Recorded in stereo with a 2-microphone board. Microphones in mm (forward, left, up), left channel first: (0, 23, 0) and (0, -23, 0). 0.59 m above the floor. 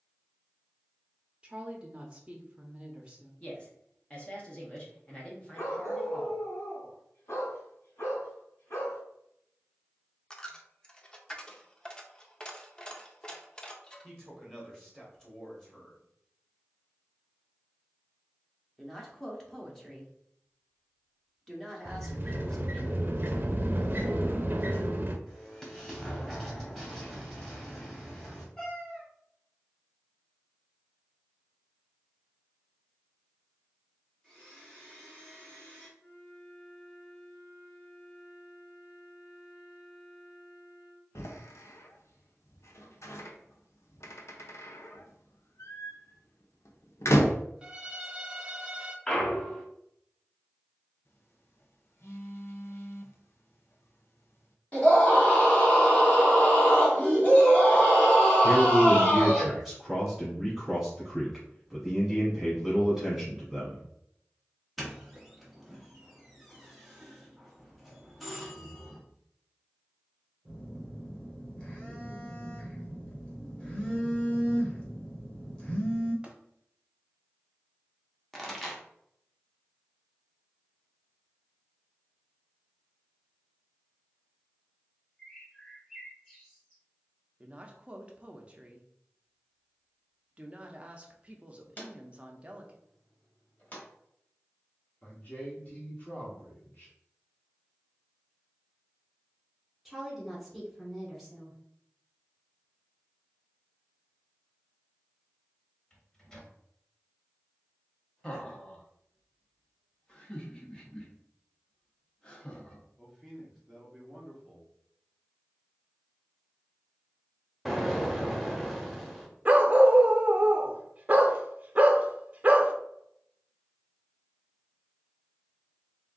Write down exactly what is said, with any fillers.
Charlie did not speak for a minute or so. Yes, as fast as English, and I didn't find it hard at all. He took another step towards her. Do not quote poetry. Do not ask people's opinion. Caribou and deer tracks crossed and recrossed the creek, but the Indian paid little attention to them. Do not quote poetry. Do not ask people's opinions on delicate... By J T Trowbridge. Charlie did not speak for a minute or so. Ha! Oh, Phoenix, that'll be wonderful.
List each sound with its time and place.
1.4 s a woman speaking: 20° right (ahead or behind), 0.7 m
3.4 s a man speaking: 25° left (ahead or behind), 1.2 m
5.6 s a dog barking: 60° left (ahead or behind), 1.4 m
10.3 s a dropped coin: 20° left (ahead or behind), 0.6 m
14.0 s a man speaking: 10° left (ahead or behind), 1.9 m
18.8 s a woman speaking: 5° left (ahead or behind), 1.0 m
21.9 s a sliding door: 45° right (ahead or behind), 0.6 m
25.3 s an explosion: 15° left (ahead or behind), 2.5 m
28.6 s a cat meowing: 15° left (ahead or behind), 1.6 m
34.2 s a blender: 15° left (ahead or behind), 1.2 m
36.0 s a flute: 25° left (ahead or behind), 1.5 m
41.1 s a door slam: 70° left (ahead or behind), 0.7 m
47.6 s a violin: 20° right (ahead or behind), 0.5 m
49.1 s a clunk: 15° left (ahead or behind), 0.7 m
51.0 s a phone buzzing: 60° left (ahead or behind), 0.7 m
54.7 s a scream: 25° left (ahead or behind), 1.7 m
58.4 s a man speaking: 5° right (ahead or behind), 1.5 m
64.8 s a doorbell: centre (ahead or behind), 1.0 m
70.5 s a phone buzzing: 20° left (ahead or behind), 1.6 m
76.2 s tapping: 20° right (ahead or behind), 1.0 m
78.3 s a pop: 5° left (ahead or behind), 1.0 m
85.2 s a bird: 10° left (ahead or behind), 2 m
87.4 s a woman speaking: 25° right (ahead or behind), 0.6 m
91.8 s a drawer: 35° left (ahead or behind), 1.4 m
95.0 s a man speaking: 35° left (ahead or behind), 1.1 m
99.8 s a woman speaking: centre (ahead or behind), 1.9 m
105.9 s a microwave: 15° left (ahead or behind), 1.3 m
108.2 s laughter: 20° left (ahead or behind), 1.1 m
113.0 s a man speaking: 5° left (ahead or behind), 1.0 m
117.7 s an explosion: centre (ahead or behind), 0.9 m
119.5 s a dog barking: 30° right (ahead or behind), 0.5 m